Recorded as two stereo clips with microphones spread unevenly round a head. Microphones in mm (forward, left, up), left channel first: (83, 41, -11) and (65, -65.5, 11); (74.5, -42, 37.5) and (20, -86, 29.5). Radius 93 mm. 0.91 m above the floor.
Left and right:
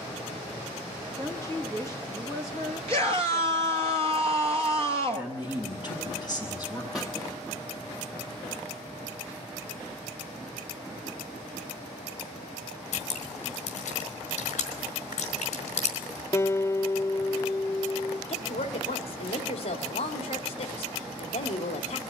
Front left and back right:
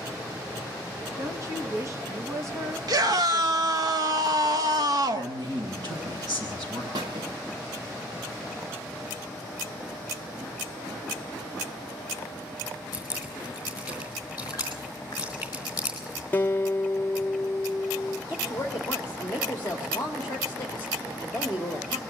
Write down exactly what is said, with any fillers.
Don't you wish you was her? Go! That name took me to see his work. Get to work at once and make yourself long, sharp sticks. Then we will attack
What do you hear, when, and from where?
1.2 s a woman speaking: 165° right, 1.5 m
2.9 s a scream: 160° right, 0.7 m
5.1 s a man speaking: straight behind, 7 m
6.9 s a squeak: 175° left, 0.7 m
12.9 s dripping: 105° left, 4.5 m
16.3 s a guitar: 90° left, 0.5 m
18.3 s a woman speaking: 115° left, 1.8 m